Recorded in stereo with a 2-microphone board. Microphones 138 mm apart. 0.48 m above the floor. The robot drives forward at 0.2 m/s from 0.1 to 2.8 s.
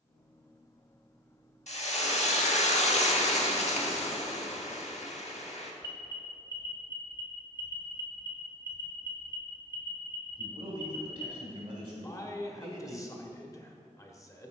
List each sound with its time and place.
1.7 s frying: 60° left (ahead or behind), 1.0 m
5.8 s an alarm: 35° left (ahead or behind), 1.4 m
10.4 s a man speaking: 40° right (ahead or behind), 2.5 m
12.0 s a man speaking: 25° left (ahead or behind), 0.9 m